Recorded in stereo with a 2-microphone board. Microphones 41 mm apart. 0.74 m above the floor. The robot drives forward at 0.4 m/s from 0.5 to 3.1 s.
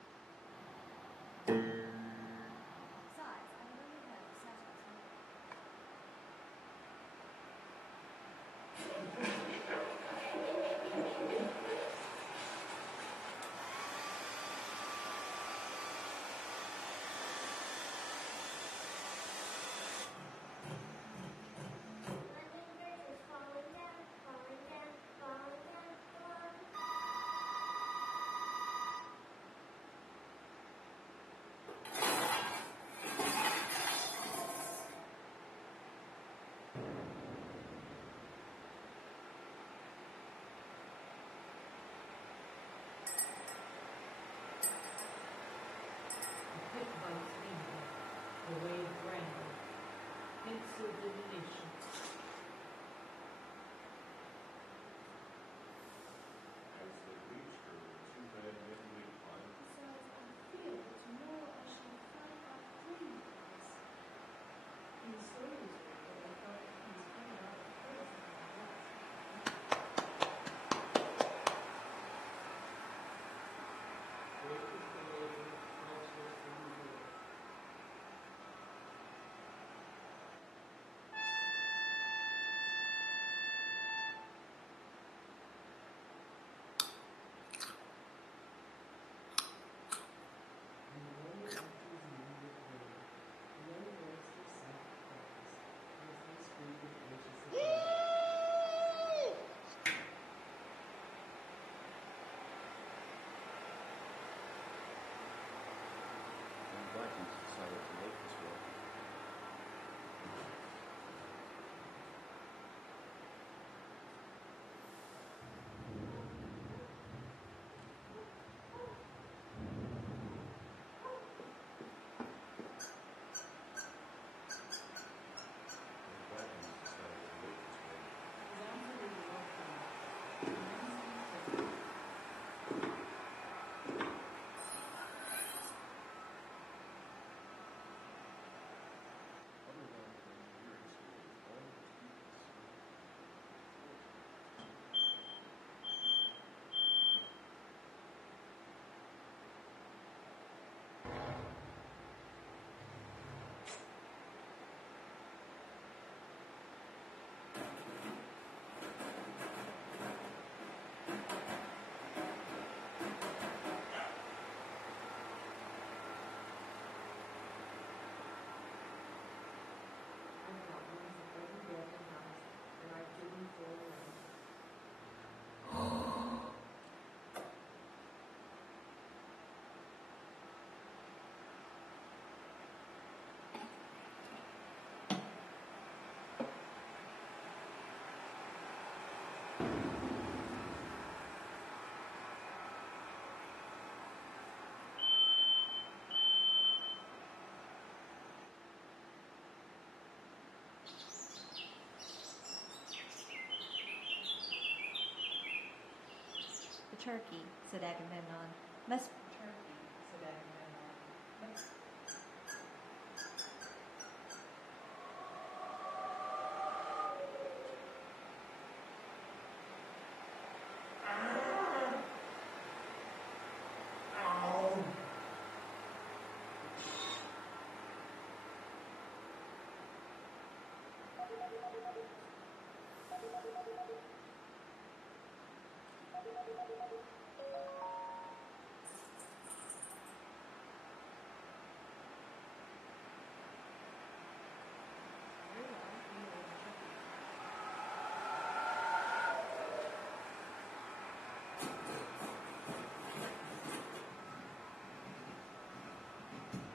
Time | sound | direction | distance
1.5 | a piano | 80° right | 0.7 m
3.1 | a woman speaking | 50° left (ahead or behind) | 1.6 m
5.5 | chopping | 55° left (ahead or behind) | 0.6 m
8.8 | dishes clattering | 10° right (ahead or behind) | 3 m
13.4 | a hair dryer | 25° right (ahead or behind) | 1.2 m
20.2 | tapping | 15° left (ahead or behind) | 4.5 m
22.3 | singing | 50° left (ahead or behind) | 3 m
26.7 | a phone ringing | centre (ahead or behind) | 3 m
31.7 | dishes clattering | 50° left (ahead or behind) | 1.2 m
36.8 | an explosion | 35° right (ahead or behind) | 1.6 m
43.1 | a bell | 55° right (ahead or behind) | 1.1 m
46.5 | a man speaking | 30° left (ahead or behind) | 4 m
51.8 | crumpling | 20° right (ahead or behind) | 4 m
56.7 | a man speaking | 55° left (ahead or behind) | 2 m
59.6 | a woman speaking | 65° right (ahead or behind) | 1.5 m
65.0 | a woman speaking | 65° right (ahead or behind) | 2.5 m
69.5 | a clap | 5° left (ahead or behind) | 0.5 m
74.4 | a woman speaking | 35° right (ahead or behind) | 1.6 m
81.1 | a trumpet | 35° left (ahead or behind) | 0.5 m
86.8 | chewing | 15° left (ahead or behind) | 0.5 m
90.9 | a woman speaking | 40° right (ahead or behind) | 3.5 m
97.5 | a shout | 25° right (ahead or behind) | 0.6 m
99.8 | hammering | 35° left (ahead or behind) | 1.6 m
106.7 | a man speaking | 35° right (ahead or behind) | 0.6 m
110.2 | crushing | 15° right (ahead or behind) | 2.5 m
115.4 | a bird | 20° left (ahead or behind) | 4.5 m
121.4 | running footsteps | 50° left (ahead or behind) | 1.9 m
122.8 | a squeak | 75° left (ahead or behind) | 1.1 m
126.1 | a man speaking | 15° left (ahead or behind) | 1.9 m
128.5 | a woman speaking | 35° right (ahead or behind) | 1.9 m
130.4 | tapping | 30° right (ahead or behind) | 1.9 m
134.6 | cutlery clinking | 65° left (ahead or behind) | 0.9 m
139.7 | a man speaking | 50° right (ahead or behind) | 1.2 m
144.6 | a fire alarm | 20° right (ahead or behind) | 1.4 m
151.1 | a sliding door | 45° right (ahead or behind) | 1.1 m
153.7 | tearing paper | 20° left (ahead or behind) | 1.1 m
157.5 | a rattle | 50° right (ahead or behind) | 1.1 m
163.9 | a dog barking | 20° right (ahead or behind) | 3.5 m
170.4 | a woman speaking | 25° left (ahead or behind) | 2 m
174.9 | breathing | 55° left (ahead or behind) | 2 m
177.3 | a thud | 40° right (ahead or behind) | 1.0 m
183.5 | a clink | 35° left (ahead or behind) | 0.6 m
189.6 | an explosion | 10° right (ahead or behind) | 0.7 m
195.0 | a fire alarm | 30° left (ahead or behind) | 2 m
200.9 | a bird | 20° right (ahead or behind) | 0.7 m
206.9 | a woman speaking | 35° right (ahead or behind) | 0.6 m
209.2 | a woman speaking | 30° right (ahead or behind) | 2.5 m
211.6 | a squeak | 30° right (ahead or behind) | 2.5 m
214.8 | a whoosh | 15° right (ahead or behind) | 2 m
221.0 | a shout | 25° left (ahead or behind) | 2 m
226.8 | a camera shutter | 45° left (ahead or behind) | 1.0 m
231.2 | a phone ringing | 50° left (ahead or behind) | 0.6 m
237.4 | a ringtone | 70° left (ahead or behind) | 0.6 m
238.8 | keys jangling | 15° right (ahead or behind) | 2 m
245.5 | a woman speaking | 45° left (ahead or behind) | 0.8 m
247.4 | a whoosh | 15° left (ahead or behind) | 4 m
251.6 | a rattle | 65° left (ahead or behind) | 1.8 m
254.1 | writing | 15° left (ahead or behind) | 4.5 m